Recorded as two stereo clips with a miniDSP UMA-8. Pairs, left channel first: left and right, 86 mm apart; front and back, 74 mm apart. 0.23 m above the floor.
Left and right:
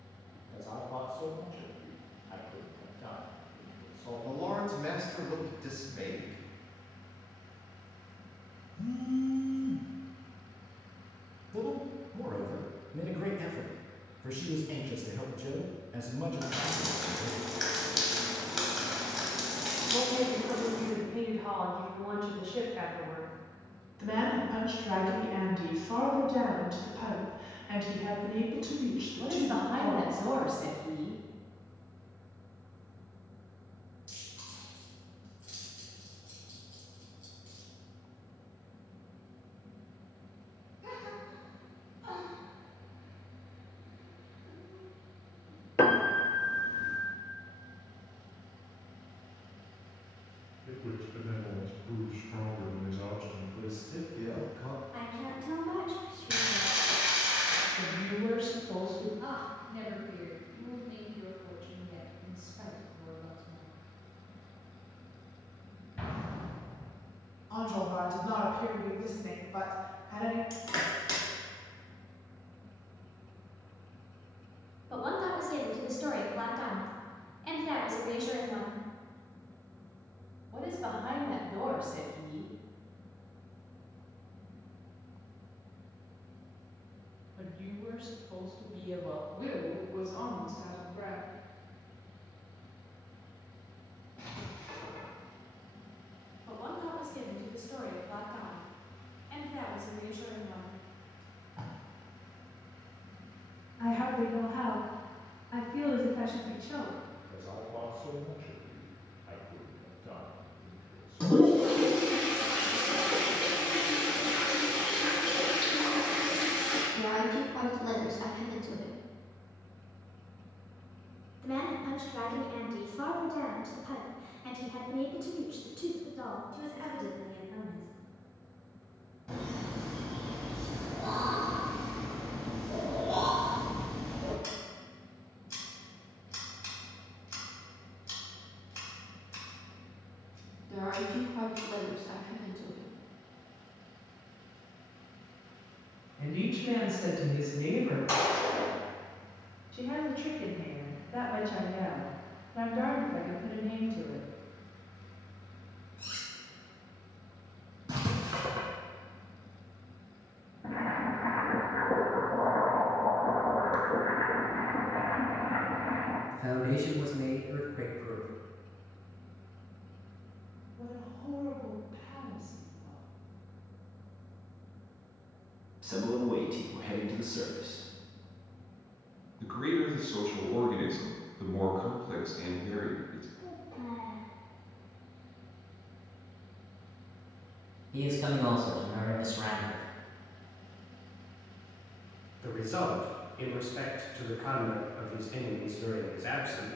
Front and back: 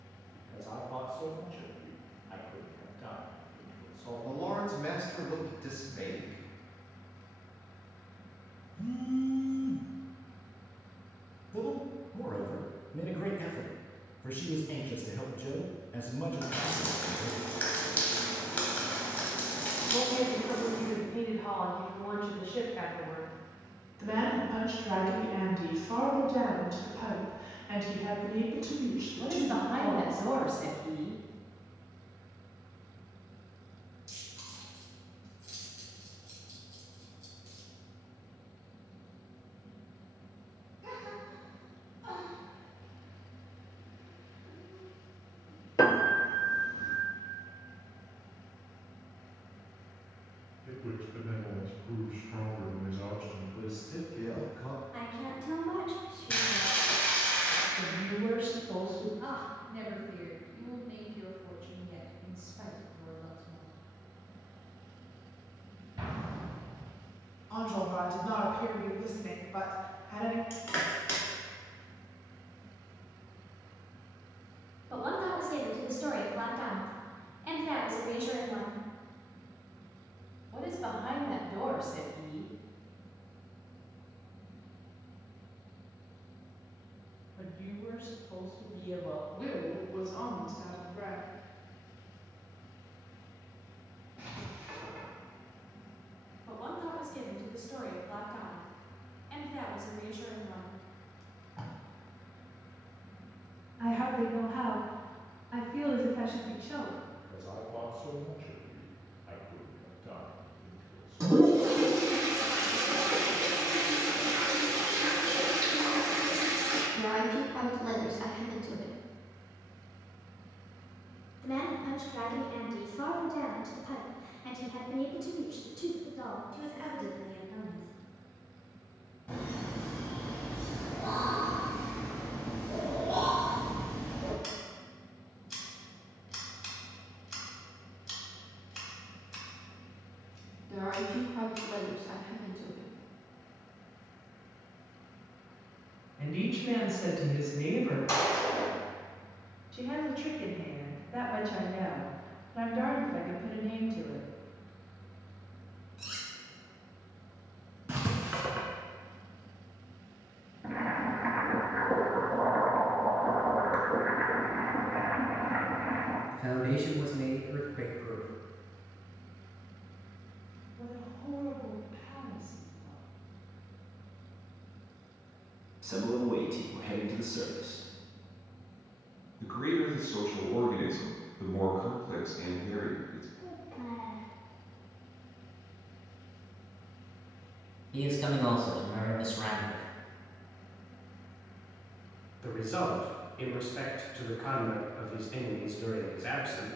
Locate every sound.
0.3 s a man speaking: 90° left, 1.3 m
4.2 s a man speaking: 30° left, 1.3 m
8.8 s a phone buzzing: 65° left, 0.8 m
11.5 s a man speaking: 20° right, 1.0 m
16.4 s dripping: 10° right, 0.6 m
19.9 s a woman speaking: 25° right, 1.0 m
24.0 s a woman speaking: 170° right, 2.0 m
29.2 s a woman speaking: 140° right, 1.1 m
34.1 s chewing: 150° right, 1.9 m
40.8 s a gasp: 150° right, 2.0 m
45.8 s a piano: 30° left, 1.0 m
50.6 s a man speaking: 155° left, 1.0 m
53.5 s a man speaking: 80° left, 1.9 m
54.9 s a woman speaking: 125° right, 1.0 m
56.3 s dishes clattering: 40° right, 0.8 m
57.8 s a woman speaking: 155° left, 1.0 m
59.2 s a woman speaking: 145° right, 1.8 m
66.0 s an explosion: 165° left, 1.9 m
67.5 s a woman speaking: 75° left, 1.9 m
70.5 s crushing: 55° left, 1.3 m
74.9 s a woman speaking: 175° left, 1.0 m
80.5 s a woman speaking: 110° right, 1.1 m
87.4 s a woman speaking: 15° right, 1.2 m
89.3 s a woman speaking: 80° left, 1.8 m
94.2 s writing: 130° left, 1.6 m
96.5 s a woman speaking: 60° left, 1.2 m
101.2 s tape being pulled: 100° right, 1.3 m
103.8 s a woman speaking: 120° left, 1.2 m
107.1 s a man speaking: 110° right, 1.7 m
111.2 s a toilet flushing: 160° left, 1.4 m
117.0 s a woman speaking: 110° left, 1.3 m
121.4 s a woman speaking: 15° left, 1.9 m
126.5 s a woman speaking: 145° right, 2.0 m
129.3 s laughter: 25° left, 1.2 m
134.4 s scissors: 85° left, 1.3 m
140.7 s a woman speaking: 135° left, 1.3 m
146.2 s a woman speaking: 85° left, 1.7 m
148.1 s a gunshot: 40° left, 1.8 m
149.7 s a woman speaking: 110° left, 0.9 m
156.0 s cutlery clinking: 100° left, 0.8 m
157.9 s writing: 125° right, 1.1 m
160.6 s boiling: 105° left, 0.8 m
166.3 s a man speaking: 120° right, 1.5 m
170.8 s a woman speaking: 130° left, 1.6 m
175.8 s a man speaking: 155° right, 1.2 m
179.4 s a man speaking: 20° left, 1.2 m
183.4 s a child speaking: 95° left, 1.2 m
187.9 s a man speaking: 75° right, 1.0 m
192.4 s a man speaking: 65° left, 1.2 m